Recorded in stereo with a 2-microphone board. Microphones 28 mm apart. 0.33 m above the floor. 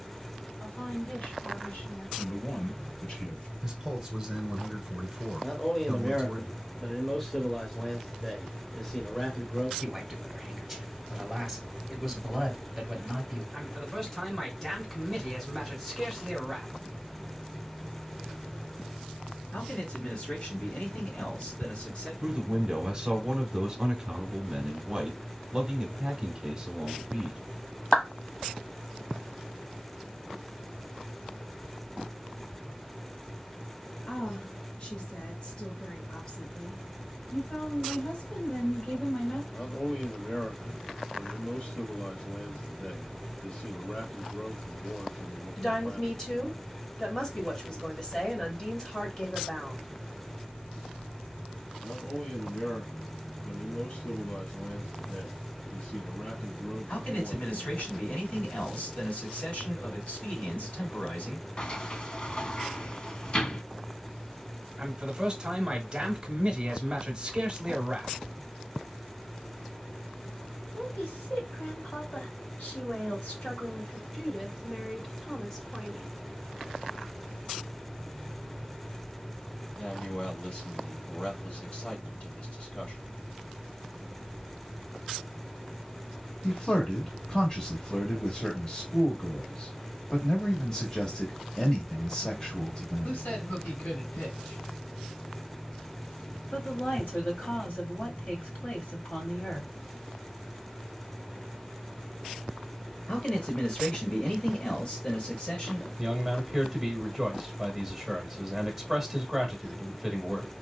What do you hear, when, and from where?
0.6 s a woman speaking: 60° left (ahead or behind), 2.5 m
2.2 s a man speaking: 35° left (ahead or behind), 1.2 m
3.6 s a man speaking: 15° right (ahead or behind), 1.2 m
5.4 s a man speaking: 5° left (ahead or behind), 0.9 m
9.8 s a man speaking: 5° left (ahead or behind), 1.5 m
13.5 s a man speaking: 10° left (ahead or behind), 1.6 m
19.5 s a man speaking: 40° left (ahead or behind), 2.5 m
22.2 s a man speaking: 25° right (ahead or behind), 1.0 m
27.9 s a clap: 30° left (ahead or behind), 1.3 m
34.1 s a woman speaking: 45° left (ahead or behind), 1.8 m
39.5 s a man speaking: 45° left (ahead or behind), 1.1 m
45.6 s a woman speaking: 25° left (ahead or behind), 1.7 m
51.8 s a man speaking: 40° left (ahead or behind), 2 m
56.9 s a man speaking: 55° left (ahead or behind), 2.5 m
61.6 s a sliding door: 35° left (ahead or behind), 0.5 m
64.8 s a man speaking: 20° right (ahead or behind), 0.9 m
70.8 s a woman speaking: 60° left (ahead or behind), 3 m
74.1 s a woman speaking: 15° left (ahead or behind), 0.9 m
79.8 s a man speaking: 45° left (ahead or behind), 1.6 m
86.4 s a man speaking: 30° left (ahead or behind), 1.1 m
93.0 s a man speaking: 65° left (ahead or behind), 3 m
96.5 s a woman speaking: 55° left (ahead or behind), 2 m
103.1 s a man speaking: 40° left (ahead or behind), 1.0 m
106.0 s a man speaking: 5° right (ahead or behind), 1.1 m